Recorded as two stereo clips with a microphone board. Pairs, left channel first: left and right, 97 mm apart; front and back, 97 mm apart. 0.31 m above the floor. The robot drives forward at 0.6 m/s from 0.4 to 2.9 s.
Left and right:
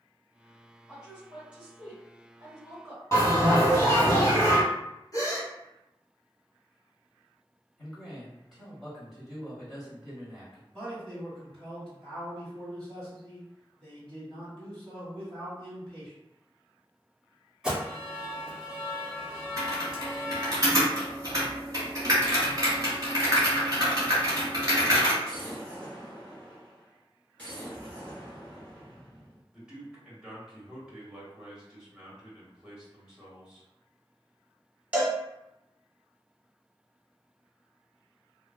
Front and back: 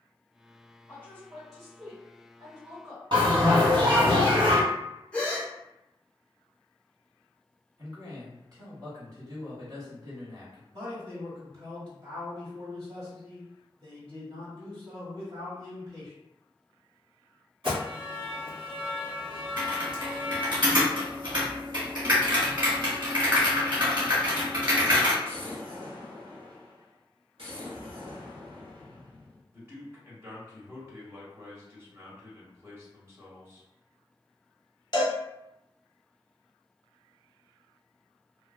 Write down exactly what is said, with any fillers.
I just went to sleep and woke up. And Graham, tell Buckham to do up a dozen dinner napkins. But if they were compelled to bow before necessity, they did not do so without impatience. The Duke and Don Quixote likewise dismounted and placed themselves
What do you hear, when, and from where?
0.9 s a woman speaking: 25° right, 1.3 m; by 3.0 s 165° right, 1.4 m
3.1 s a bell: 150° left, 1.5 m
5.1 s a gasp: 70° left, 0.7 m
7.8 s a man speaking: straight behind, 1.7 m
10.7 s a man speaking: 170° left, 2.0 m
17.6 s an alarm: 175° right, 1.6 m
19.6 s typing on a keyboard: 145° right, 1.5 m
25.2 s an explosion: 165° left, 1.1 m
29.5 s a man speaking: 165° right, 1.2 m
34.9 s a cowbell: 20° right, 0.8 m